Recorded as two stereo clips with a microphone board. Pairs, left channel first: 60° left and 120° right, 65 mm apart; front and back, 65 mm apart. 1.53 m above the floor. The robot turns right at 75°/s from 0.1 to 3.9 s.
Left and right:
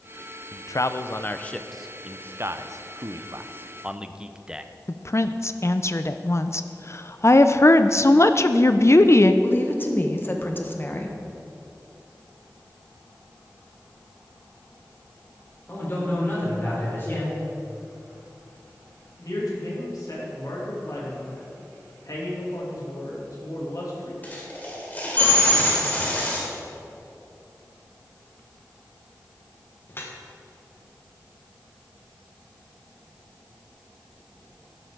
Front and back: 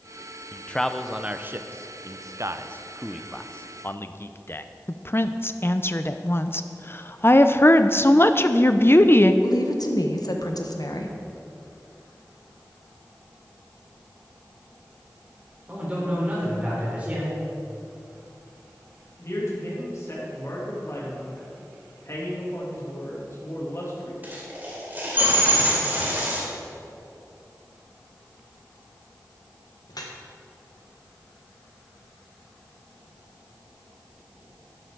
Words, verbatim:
He travels on our ships in disguise, Coolie class, on the geek deck. The prince answered at once. I have heard so much of your beauty. Leave it to me, said Princess Mary. Oh, I don't know nothing about it as yet. Near to him sat Margaret Lightown, hanging upon his words more lustrous.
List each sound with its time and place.
0.5 s a man speaking: 60° left, 0.5 m; by 4.7 s 50° right, 0.5 m
4.9 s a woman speaking: 35° left, 0.5 m
9.4 s a woman speaking: 5° left, 1.1 m
15.7 s a man speaking: 115° left, 4 m
19.2 s a man speaking: 40° left, 3 m
24.2 s a dropped coin: 125° left, 2.5 m
29.9 s dripping: 10° left, 1.2 m